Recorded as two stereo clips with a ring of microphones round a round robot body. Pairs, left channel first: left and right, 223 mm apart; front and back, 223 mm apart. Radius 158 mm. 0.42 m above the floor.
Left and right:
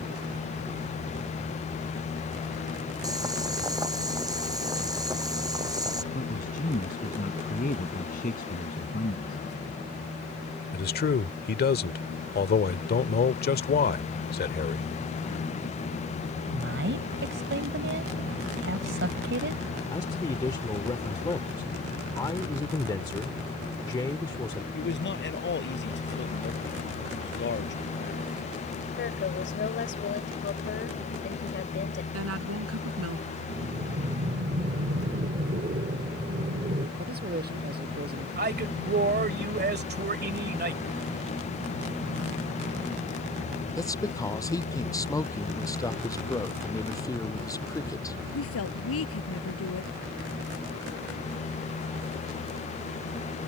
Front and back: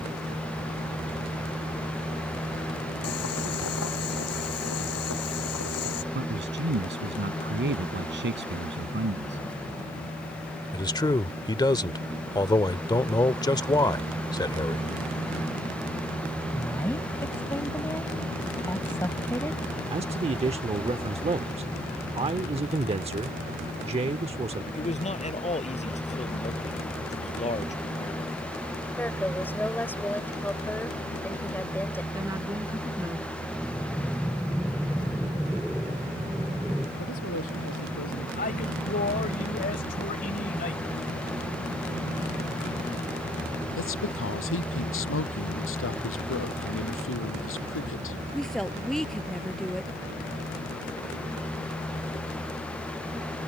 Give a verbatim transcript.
It is true, he doesn't, although I don't know just why, said Harry. Why? Explained the man. Cat suffocated? As to the additional reference volts, I is a condenser, J was for some... It was not at all easy to fill Mercury. Large. America was no less willing to help her than he had been to... They're not doing complete no. I implore you as Torini Knight. It's because he thinks smoking would stop his growth and interfere with his cricket. We felt we could never do it.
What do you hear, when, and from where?
3.0 s boiling: 15° right
6.1 s a man speaking: 150° left
10.7 s a man speaking: 65° left
16.5 s a woman speaking: 80° right
19.9 s a man speaking: 150° left
24.7 s a man speaking: 60° left
29.0 s a woman speaking: 80° left
32.1 s a woman speaking: 100° right
33.5 s breathing: 90° right
37.0 s a man speaking: 50° right
38.4 s a man speaking: 55° right
43.8 s a man speaking: 15° left
48.3 s a woman speaking: 90° left